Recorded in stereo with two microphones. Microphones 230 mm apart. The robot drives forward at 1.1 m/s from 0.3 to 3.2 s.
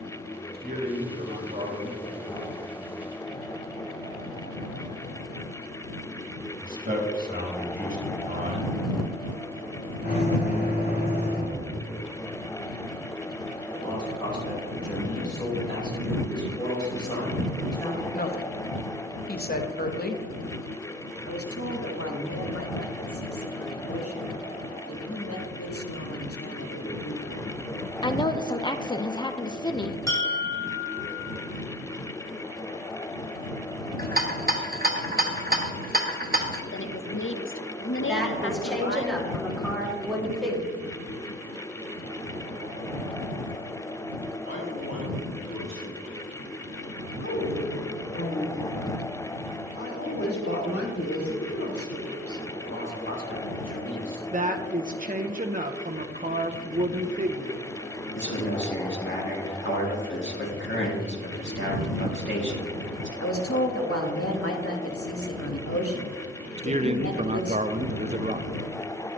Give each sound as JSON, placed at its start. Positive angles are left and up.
{"t": 0.5, "sound": "a man speaking", "side_deg": -45, "distance_m": 2.5}
{"t": 6.6, "sound": "a man speaking", "side_deg": -35, "distance_m": 2.5}
{"t": 10.0, "sound": "a microwave", "side_deg": 50, "distance_m": 3.5}
{"t": 13.7, "sound": "a man speaking", "side_deg": 20, "distance_m": 4.0}
{"t": 18.1, "sound": "a woman speaking", "side_deg": 45, "distance_m": 1.0}
{"t": 21.2, "sound": "a woman speaking", "side_deg": 80, "distance_m": 1.6}
{"t": 28.0, "sound": "a woman speaking", "side_deg": 20, "distance_m": 0.6}
{"t": 30.1, "sound": "a bell", "side_deg": 15, "distance_m": 0.9}
{"t": 34.0, "sound": "a rattle", "side_deg": -40, "distance_m": 0.9}
{"t": 36.7, "sound": "a woman speaking", "side_deg": 65, "distance_m": 0.8}
{"t": 38.1, "sound": "a woman speaking", "side_deg": 0, "distance_m": 2.5}
{"t": 44.5, "sound": "a man speaking", "side_deg": 65, "distance_m": 2.5}
{"t": 47.2, "sound": "a woman speaking", "side_deg": 80, "distance_m": 2.5}
{"t": 52.6, "sound": "a man speaking", "side_deg": 55, "distance_m": 3.0}
{"t": 54.3, "sound": "a woman speaking", "side_deg": -35, "distance_m": 0.6}
{"t": 58.1, "sound": "a man speaking", "side_deg": 55, "distance_m": 2.5}
{"t": 63.2, "sound": "a woman speaking", "side_deg": 75, "distance_m": 1.4}
{"t": 66.6, "sound": "a man speaking", "side_deg": -30, "distance_m": 0.5}